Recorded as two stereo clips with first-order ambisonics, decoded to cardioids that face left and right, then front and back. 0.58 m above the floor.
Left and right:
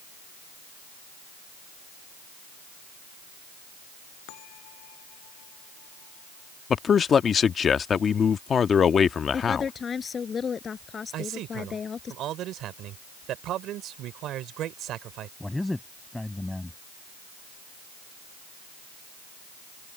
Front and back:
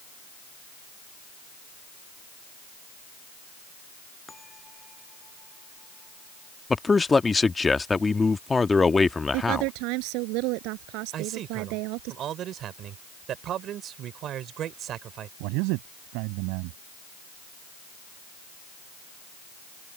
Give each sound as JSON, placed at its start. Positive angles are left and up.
{"t": 4.3, "sound": "a bell", "azimuth_deg": 80}
{"t": 6.7, "sound": "a man speaking", "azimuth_deg": 65}
{"t": 9.3, "sound": "a woman speaking", "azimuth_deg": 160}
{"t": 11.1, "sound": "a man speaking", "azimuth_deg": -135}
{"t": 15.4, "sound": "a man speaking", "azimuth_deg": 175}